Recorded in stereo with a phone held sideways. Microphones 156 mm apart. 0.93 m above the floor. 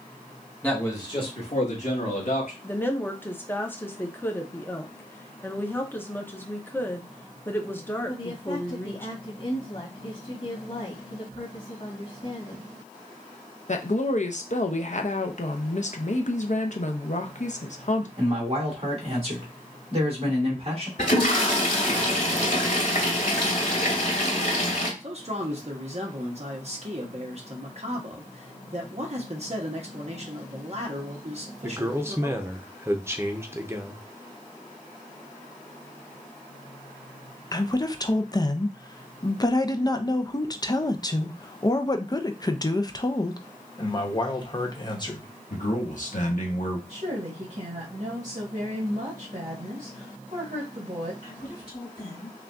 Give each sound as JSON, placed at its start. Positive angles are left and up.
{"t": 0.6, "sound": "a man speaking", "side_deg": 10, "distance_m": 1.4}
{"t": 2.6, "sound": "a woman speaking", "side_deg": 15, "distance_m": 0.7}
{"t": 8.1, "sound": "a woman speaking", "side_deg": 35, "distance_m": 1.7}
{"t": 13.7, "sound": "a woman speaking", "side_deg": 55, "distance_m": 0.7}
{"t": 18.2, "sound": "a man speaking", "side_deg": -45, "distance_m": 2.0}
{"t": 21.0, "sound": "a toilet flushing", "side_deg": 60, "distance_m": 2.5}
{"t": 25.0, "sound": "a man speaking", "side_deg": -45, "distance_m": 1.1}
{"t": 31.6, "sound": "a man speaking", "side_deg": -15, "distance_m": 0.7}
{"t": 37.5, "sound": "a woman speaking", "side_deg": 25, "distance_m": 0.5}
{"t": 43.8, "sound": "a man speaking", "side_deg": 30, "distance_m": 1.0}
{"t": 45.5, "sound": "a man speaking", "side_deg": 60, "distance_m": 1.3}
{"t": 46.9, "sound": "a woman speaking", "side_deg": -60, "distance_m": 1.5}
{"t": 51.2, "sound": "a woman speaking", "side_deg": 35, "distance_m": 2.5}